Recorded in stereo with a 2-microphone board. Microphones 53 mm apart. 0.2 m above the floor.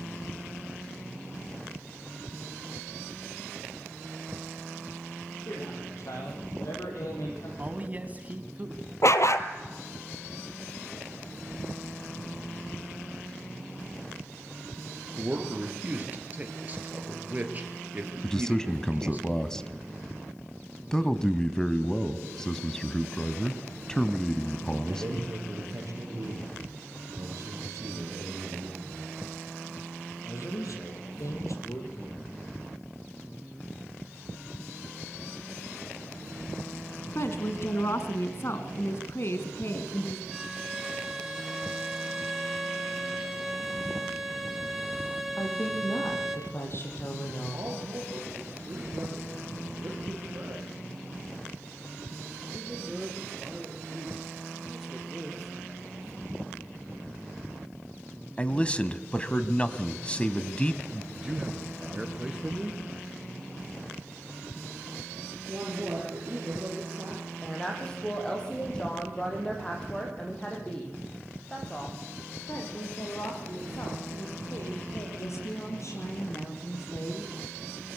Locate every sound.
5.5 s a man speaking: 70° left (ahead or behind), 8 m; by 7.5 s 65° left (ahead or behind), 9.5 m
7.6 s a man speaking: 30° right (ahead or behind), 1.7 m
9.0 s a dog barking: 65° left (ahead or behind), 1.3 m
15.2 s a man speaking: 30° right (ahead or behind), 4 m
18.2 s a man speaking: 10° left (ahead or behind), 1.2 m
24.9 s a man speaking: 70° right (ahead or behind), 4.5 m
30.2 s a man speaking: 70° left (ahead or behind), 5.5 m
37.1 s a woman speaking: 55° left (ahead or behind), 1.9 m
40.3 s a violin: 5° right (ahead or behind), 3.5 m
45.4 s a woman speaking: 50° left (ahead or behind), 7 m
47.5 s a man speaking: 50° right (ahead or behind), 8 m
52.5 s a man speaking: 5° right (ahead or behind), 5 m
58.4 s a man speaking: 20° left (ahead or behind), 1.2 m
61.1 s a man speaking: 15° right (ahead or behind), 3 m
65.5 s a woman speaking: 35° right (ahead or behind), 6.5 m
67.4 s a woman speaking: 15° left (ahead or behind), 6.5 m
72.5 s a woman speaking: 50° left (ahead or behind), 8 m
75.2 s a woman speaking: 65° left (ahead or behind), 4.5 m